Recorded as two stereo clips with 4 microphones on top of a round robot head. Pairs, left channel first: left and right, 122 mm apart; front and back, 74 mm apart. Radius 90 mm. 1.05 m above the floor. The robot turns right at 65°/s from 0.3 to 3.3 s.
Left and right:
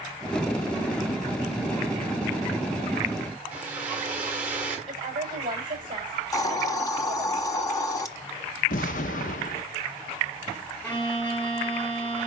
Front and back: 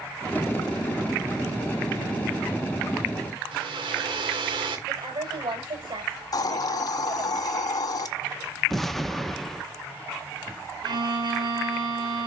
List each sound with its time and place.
3.5 s a hair dryer: 170° right, 1.6 m
4.9 s a woman speaking: 145° right, 5.5 m
6.3 s a hiss: 30° left, 0.7 m
8.7 s an explosion: 90° left, 0.7 m
10.8 s a violin: 170° left, 2.5 m